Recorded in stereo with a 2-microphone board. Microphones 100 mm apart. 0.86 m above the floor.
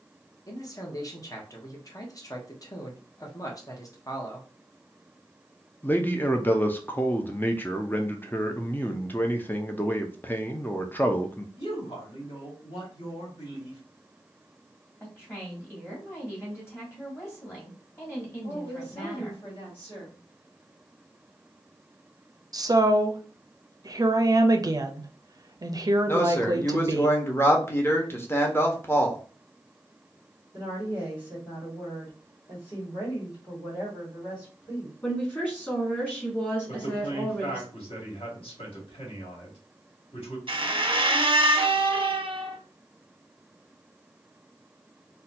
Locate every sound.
0.5 s a man speaking: 35° left (ahead or behind), 0.8 m
5.8 s a man speaking: 20° left (ahead or behind), 0.5 m
11.6 s a man speaking: 60° left (ahead or behind), 1.8 m
15.0 s a woman speaking: 25° left (ahead or behind), 2.5 m
18.4 s a woman speaking: 60° left (ahead or behind), 2.0 m
22.5 s a woman speaking: 35° right (ahead or behind), 0.5 m
26.1 s a man speaking: 25° left (ahead or behind), 0.8 m
30.5 s a woman speaking: 50° left (ahead or behind), 2.5 m
35.0 s a woman speaking: 15° left (ahead or behind), 2 m
36.7 s a man speaking: 65° left (ahead or behind), 1.7 m
40.5 s a squeak: 55° right (ahead or behind), 0.7 m